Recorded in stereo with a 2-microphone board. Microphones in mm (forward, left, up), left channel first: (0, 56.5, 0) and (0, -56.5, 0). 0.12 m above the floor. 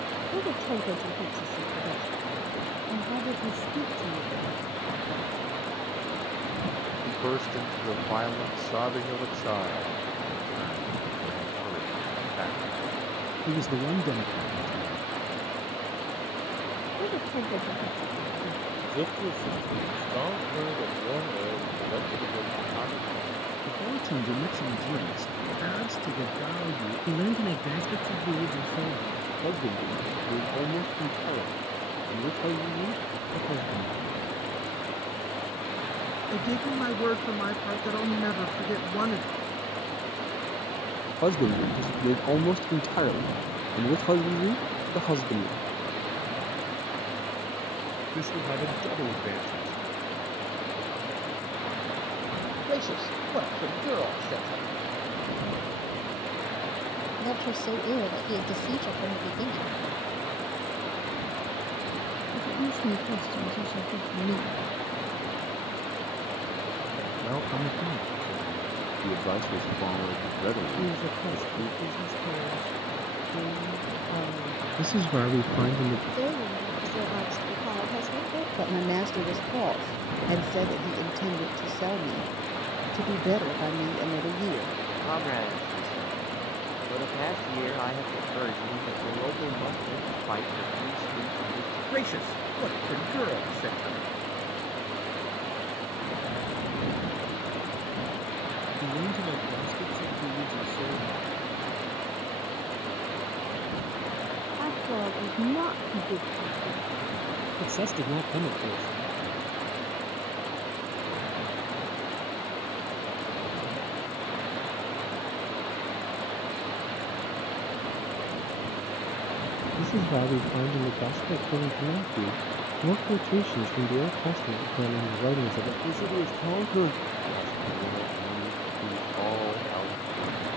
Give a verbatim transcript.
What if Tonko thinks you forgot? And how did he speak to you then? He burst into the violent sobbing of a child and turned into an encouraging companion. He was the one Democrat to know. What if Tonko think? Just listen to the strong current of warm air directed against the hotter sun. The bartender mixing drinks passed to the value. When can I grasp it to read and show you? Husband read is almost intelligent. And which husband read? The husband read. I give you my word for my part that I'll never forget one of you. Husband read disappeared almost entirely. And with husband read, the husband read. This will have a double advantage. Gracious, what a pretty girl, said Tonko. Loved her so ill that he had deceived her from the beginning. If you ask me questions, you shall hear from me. Well, come with me. The advice was followed readily. Use your question, business cards. Game on. This is where we find in the... Zoyun, officer Oxley Hall, has no better... But my master was cross, and said that he intended to sell me, to do better by me another year. Comrades, he said, for the past year I have been urging that Kuroko must make a fight for free speech in this... Gracious, what a pretty girl, said Tonko. When can I baskets of beads and silver? After all, it was not too big for a gift. Success did not come at first. This is why we find in the Gospel according to Matthew more quotations from the Old Testament than in the writings of... Is it his Tonko? gasped the woman, and he was all out of breath.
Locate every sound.
0.3 s a woman speaking: 35° right (ahead or behind)
2.9 s a woman speaking: 65° right (ahead or behind)
7.0 s a man speaking: centre (ahead or behind)
13.5 s a man speaking: 35° right (ahead or behind)
17.0 s a woman speaking: 80° left
18.8 s a man speaking: 20° right (ahead or behind)
23.7 s a man speaking: 30° left (ahead or behind)
27.1 s a man speaking: 15° left (ahead or behind)
29.4 s a man speaking: 70° left (ahead or behind)
36.3 s a woman speaking: 25° left (ahead or behind)
41.2 s a man speaking: 50° left (ahead or behind)
48.1 s a man speaking: 25° right (ahead or behind)
52.7 s a man speaking: 35° right (ahead or behind)
57.2 s a woman speaking: 45° left (ahead or behind)
62.3 s a woman speaking: 55° left (ahead or behind)
67.2 s a man speaking: 15° right (ahead or behind)
69.0 s a man speaking: 55° left (ahead or behind)
70.8 s a woman speaking: 60° left (ahead or behind)
74.8 s a man speaking: 10° right (ahead or behind)
76.1 s a woman speaking: 25° right (ahead or behind)
78.6 s a woman speaking: 35° right (ahead or behind)
85.0 s a man speaking: 25° left (ahead or behind)
91.9 s a man speaking: 20° left (ahead or behind)
98.8 s a man speaking: 50° right (ahead or behind)
104.6 s a woman speaking: 40° right (ahead or behind)
107.6 s a man speaking: 60° right (ahead or behind)
119.8 s a man speaking: 80° left
125.8 s a man speaking: 70° left (ahead or behind)